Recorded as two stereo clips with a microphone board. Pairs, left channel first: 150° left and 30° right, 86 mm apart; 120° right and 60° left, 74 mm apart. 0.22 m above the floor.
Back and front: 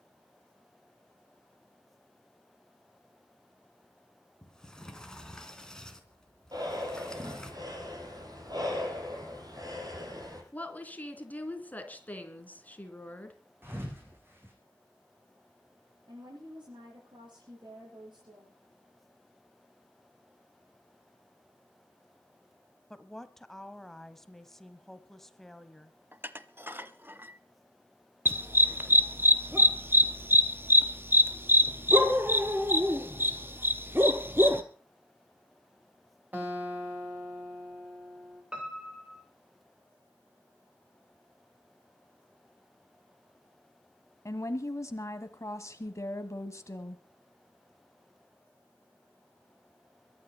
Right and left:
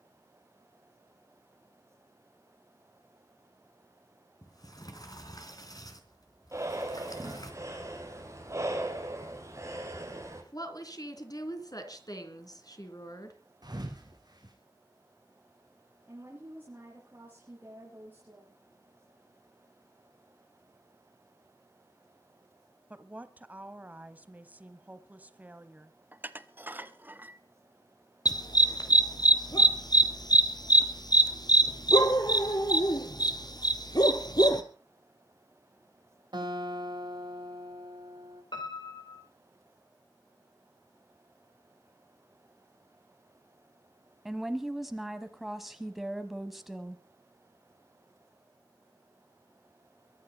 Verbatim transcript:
What was she to do with such things? She roared. And when he was nigh the cross, he there lay still. But what to our eyes may seem hopeless failure, And when he was nigh the cross, he there abode still.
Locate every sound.
4.4 s a sliding door: 130° right, 3 m
6.5 s breathing: 10° left, 5 m
10.5 s a woman speaking: 140° right, 3 m
13.6 s a thud: 35° left, 5.5 m
16.1 s a woman speaking: straight ahead, 7.5 m
22.9 s a woman speaking: 75° left, 1.0 m
26.1 s dishes clattering: 20° left, 1.0 m
28.2 s a dog barking: 95° right, 1.6 m
36.3 s a guitar: 40° left, 8 m
38.5 s a piano: 110° right, 3.5 m
44.2 s a woman speaking: 145° left, 1.2 m